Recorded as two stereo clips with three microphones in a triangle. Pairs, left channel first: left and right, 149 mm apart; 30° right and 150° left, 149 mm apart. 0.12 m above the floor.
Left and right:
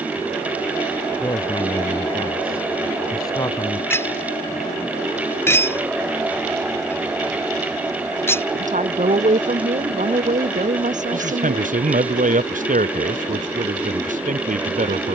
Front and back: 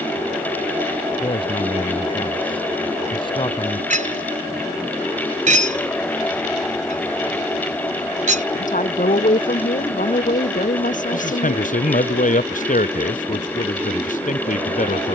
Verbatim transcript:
It's not gonna... Gotta go away from here, run away, bury myself. This is Henderson, led the way up the staircase, which would have been distinctly the better for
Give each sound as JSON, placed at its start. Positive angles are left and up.
{"t": 1.2, "sound": "a woman speaking", "azimuth_deg": 25}
{"t": 3.9, "sound": "a clink", "azimuth_deg": 160}
{"t": 8.6, "sound": "a woman speaking", "azimuth_deg": -55}
{"t": 11.1, "sound": "a man speaking", "azimuth_deg": -60}